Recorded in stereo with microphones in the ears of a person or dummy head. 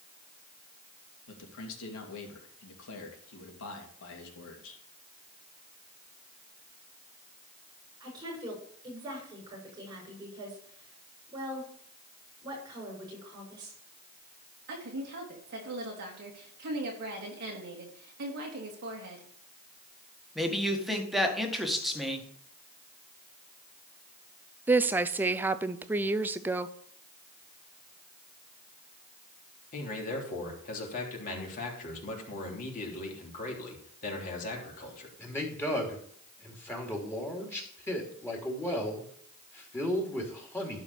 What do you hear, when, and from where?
1.3 s a man speaking: 80° left, 2.5 m
8.0 s a woman speaking: 20° right (ahead or behind), 7 m
14.7 s a woman speaking: 55° right (ahead or behind), 3 m
20.4 s a man speaking: centre (ahead or behind), 1.7 m
24.7 s a woman speaking: 10° right (ahead or behind), 0.6 m
29.7 s a man speaking: 45° left (ahead or behind), 3 m
35.2 s a man speaking: 15° left (ahead or behind), 3 m